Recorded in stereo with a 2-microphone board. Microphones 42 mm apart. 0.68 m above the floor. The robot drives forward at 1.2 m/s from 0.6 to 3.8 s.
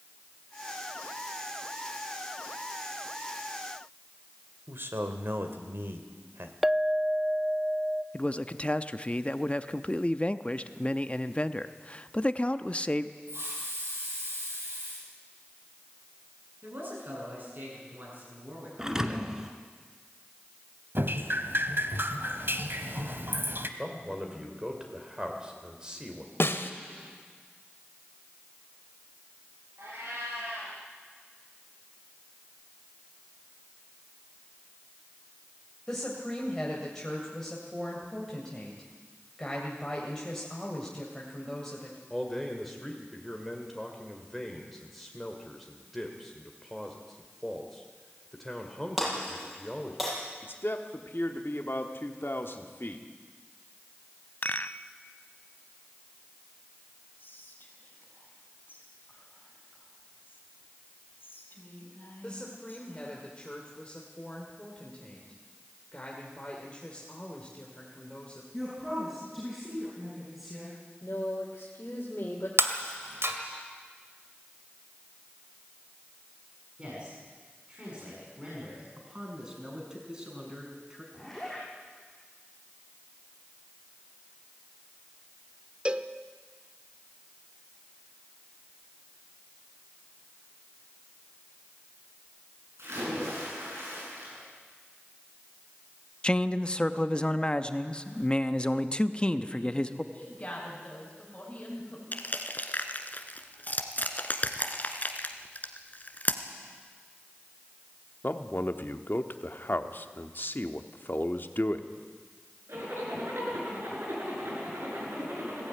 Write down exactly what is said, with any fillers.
Whoso knoweth me hath. It was a catastrophe that would have completely vanquished many an inventor, but the Count was saved. There was a fellow I stayed with once in Warwick. Some one of you go to the house and see what. The supreme head of the church was a foreign potentate, guided by interests always different from those of it. All day in the street you could hear men talking of veins and smelters and dips and deposits and faults. The town hummed with geology. Its depth appeared to be about two thousand feet. The supreme head of the church was a foreign potentate, guided by interests always different from those of... You have promised to be secret, monsieur. No, excuse me, but... Yes, translate, render. Upon this, Noah took the cylinder, turned... Chained in the circle of his own imaginings, man is only too keen to forget his... He gathered those before he unhooked. Not one of you go to the house and see what the fellow is doing.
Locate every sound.
4.7 s a man speaking: 65° right (ahead or behind), 2 m
6.6 s a clink: 5° right (ahead or behind), 0.5 m
8.1 s a man speaking: 30° left (ahead or behind), 0.6 m
13.3 s a hiss: 65° right (ahead or behind), 6 m
16.6 s a man speaking: 50° right (ahead or behind), 9 m
18.8 s a thud: 10° right (ahead or behind), 1.6 m
20.9 s dripping: 60° right (ahead or behind), 1.1 m
23.8 s a man speaking: 20° right (ahead or behind), 3.5 m
26.4 s a snare drum: 65° left (ahead or behind), 1.2 m
29.8 s a cat meowing: 80° right, 8 m
35.9 s a woman speaking: 15° left (ahead or behind), 2.5 m
42.1 s a man speaking: 5° left (ahead or behind), 2.0 m
49.0 s breaking glass: 5° right (ahead or behind), 7.5 m
50.4 s a man speaking: 60° left (ahead or behind), 1.5 m
54.4 s a rattle: 45° left (ahead or behind), 0.6 m
57.2 s whispering: 55° left (ahead or behind), 5 m
62.2 s a woman speaking: 25° left (ahead or behind), 3 m
68.5 s a woman speaking: 5° right (ahead or behind), 8 m
71.0 s a woman speaking: 60° left (ahead or behind), 2.5 m
72.6 s breaking glass: 75° right (ahead or behind), 1.9 m
76.8 s a man speaking: 25° right (ahead or behind), 7 m
79.0 s a man speaking: 15° right (ahead or behind), 5.5 m
81.1 s a zipper: 5° left (ahead or behind), 7 m
85.8 s a cowbell: 25° right (ahead or behind), 0.7 m
92.8 s a splash: 85° right, 8 m
96.2 s a man speaking: 25° left (ahead or behind), 0.8 m
100.1 s a woman speaking: 35° left (ahead or behind), 4.5 m
102.1 s crushing: 40° left (ahead or behind), 1.5 m
108.2 s a man speaking: 55° left (ahead or behind), 1.1 m
112.7 s a zipper: 65° right (ahead or behind), 6 m